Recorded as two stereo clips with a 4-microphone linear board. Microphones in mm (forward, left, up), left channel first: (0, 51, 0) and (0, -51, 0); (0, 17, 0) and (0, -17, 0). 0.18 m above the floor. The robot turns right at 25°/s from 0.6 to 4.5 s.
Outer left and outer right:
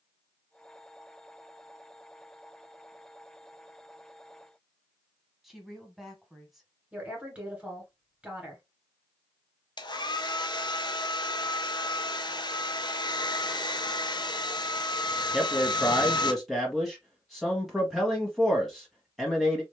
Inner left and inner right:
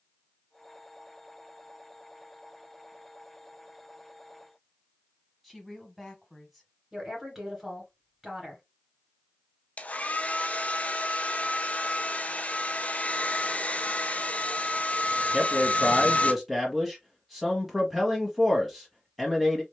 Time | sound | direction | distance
5.4 | a woman speaking | centre (ahead or behind) | 1.3 m
6.9 | a woman speaking | 10° right (ahead or behind) | 2.5 m
9.8 | a hair dryer | 45° left (ahead or behind) | 0.6 m
15.3 | a man speaking | centre (ahead or behind) | 1.1 m